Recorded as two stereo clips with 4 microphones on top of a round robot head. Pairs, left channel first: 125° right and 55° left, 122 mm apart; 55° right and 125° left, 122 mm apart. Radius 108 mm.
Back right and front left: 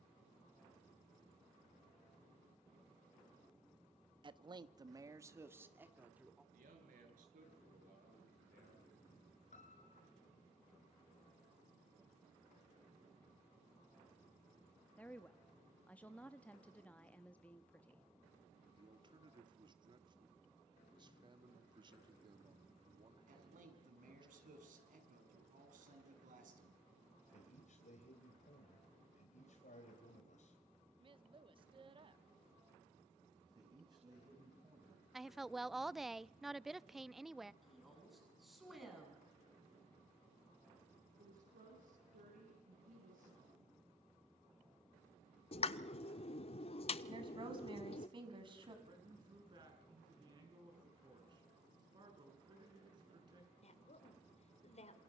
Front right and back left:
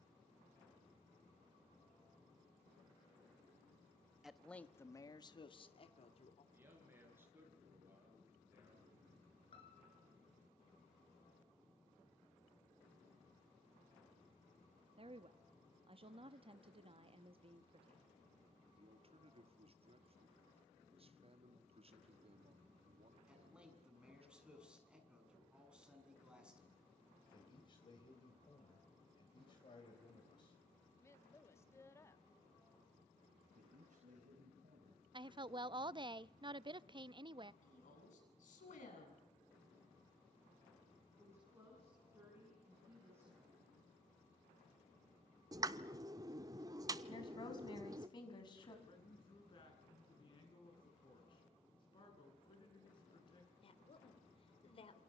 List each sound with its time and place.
4.2 s a man speaking: 45° left, 1.4 m; by 6.4 s 25° right, 3 m
6.5 s a man speaking: 55° left, 9 m
9.5 s a piano: 100° right, 3.5 m
15.0 s a woman speaking: 155° left, 0.9 m
18.8 s a man speaking: 100° left, 1.6 m
23.3 s a man speaking: 45° left, 6.5 m
27.2 s a man speaking: 105° right, 3.5 m
31.0 s a woman speaking: 15° left, 1.2 m
33.4 s a man speaking: 110° left, 5 m
35.1 s a woman speaking: 140° left, 0.6 m
37.6 s a woman speaking: 35° right, 8 m
41.2 s a woman speaking: 55° left, 7 m
45.5 s a pop: 170° right, 0.6 m
47.1 s a woman speaking: straight ahead, 4.5 m
48.9 s a man speaking: straight ahead, 7.5 m
53.6 s a woman speaking: 95° right, 2.5 m